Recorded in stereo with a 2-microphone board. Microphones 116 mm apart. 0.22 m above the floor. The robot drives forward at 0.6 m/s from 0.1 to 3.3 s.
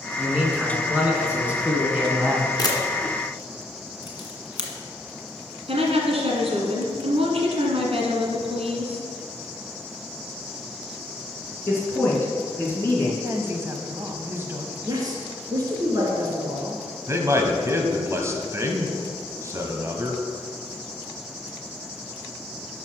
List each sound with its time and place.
0.2 s a man speaking: 10° right (ahead or behind), 3 m; by 2.5 s 15° right (ahead or behind), 1.9 m
2.6 s a camera shutter: 35° left (ahead or behind), 1.6 m; by 4.7 s 40° left (ahead or behind), 1.3 m
5.7 s a woman speaking: 55° right (ahead or behind), 2 m
11.7 s a man speaking: 20° left (ahead or behind), 2.5 m
13.2 s a woman speaking: 20° right (ahead or behind), 1.0 m
14.8 s a man speaking: 35° right (ahead or behind), 3 m
17.1 s a man speaking: 25° right (ahead or behind), 1.2 m